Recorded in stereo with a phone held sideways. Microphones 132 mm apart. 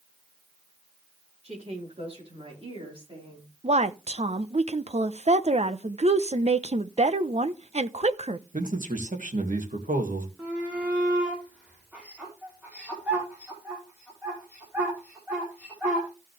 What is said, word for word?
She came closer to my ear, saying, "Why, Tom, we can pull a feather out of a goose and make him a better one and quicker." Vincent's reception of these proposals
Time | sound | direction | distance
1.4 | a woman speaking | 50° right (ahead or behind) | 4 m
3.6 | a woman speaking | 55° right (ahead or behind) | 0.7 m
8.5 | a man speaking | 80° right | 2 m
10.4 | a shout | 10° right (ahead or behind) | 3.5 m